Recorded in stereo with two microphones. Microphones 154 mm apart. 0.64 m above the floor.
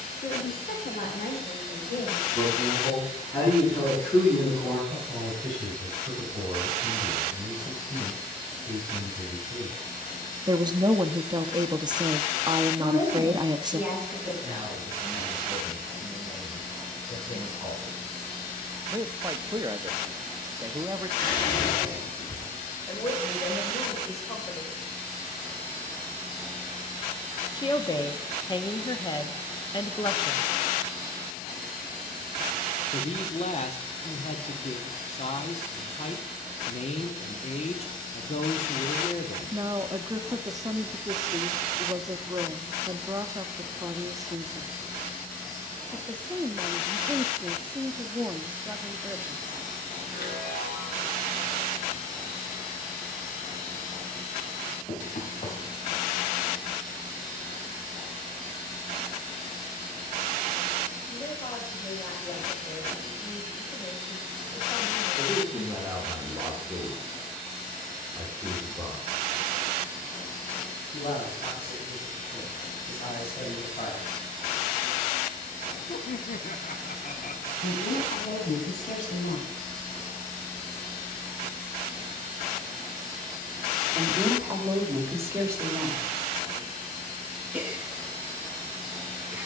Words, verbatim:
그리고 시작해봐야 되는 게 For example, how do you tell a true unicorn? A politician is thirty-four, May sixteenth, eighteen thirty-three. There was no one who felt able to say, I am not afraid, I accept. I think it's quite clear that, that whoever... And with me, they have moved his company. She obeyed, hanging her head and blushing. For these last, he had to give size and height, name and age of those who would wear them. Now Agrippa, the son of Augustus, was at Rome and brought up with Claudius Caesar. But the ceremonies and instinct seemed to warn the struggling urchin. Everything let out by lost doors, like through the bar. You are a toxic Mister Is how I study the fire. And all of you could scarcely walk. And Grant Allovian could scarcely walk.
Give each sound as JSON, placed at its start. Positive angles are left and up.
{"t": 0.2, "sound": "a woman speaking", "side_deg": 60, "distance_m": 1.9}
{"t": 2.4, "sound": "a man speaking", "side_deg": 15, "distance_m": 7.5}
{"t": 4.9, "sound": "a man speaking", "side_deg": -25, "distance_m": 4.5}
{"t": 10.5, "sound": "a woman speaking", "side_deg": -25, "distance_m": 0.7}
{"t": 12.8, "sound": "a woman speaking", "side_deg": -5, "distance_m": 6.0}
{"t": 14.4, "sound": "a man speaking", "side_deg": -25, "distance_m": 6.0}
{"t": 18.9, "sound": "a man speaking", "side_deg": -25, "distance_m": 0.6}
{"t": 21.2, "sound": "whispering", "side_deg": 25, "distance_m": 4.5}
{"t": 22.9, "sound": "a woman speaking", "side_deg": 15, "distance_m": 3.0}
{"t": 27.5, "sound": "a woman speaking", "side_deg": 25, "distance_m": 0.8}
{"t": 32.9, "sound": "a man speaking", "side_deg": 45, "distance_m": 1.4}
{"t": 39.5, "sound": "a woman speaking", "side_deg": -20, "distance_m": 0.7}
{"t": 45.9, "sound": "a woman speaking", "side_deg": -10, "distance_m": 0.7}
{"t": 50.1, "sound": "a chime", "side_deg": 85, "distance_m": 4.0}
{"t": 54.9, "sound": "knocking", "side_deg": 50, "distance_m": 2.5}
{"t": 61.1, "sound": "a woman speaking", "side_deg": 25, "distance_m": 4.5}
{"t": 65.2, "sound": "a man speaking", "side_deg": -10, "distance_m": 2.0}
{"t": 70.9, "sound": "a man speaking", "side_deg": 35, "distance_m": 4.5}
{"t": 75.9, "sound": "laughter", "side_deg": 60, "distance_m": 1.0}
{"t": 77.6, "sound": "a woman speaking", "side_deg": 50, "distance_m": 4.0}
{"t": 84.0, "sound": "a woman speaking", "side_deg": -20, "distance_m": 3.0}
{"t": 87.5, "sound": "a gasp", "side_deg": -10, "distance_m": 0.9}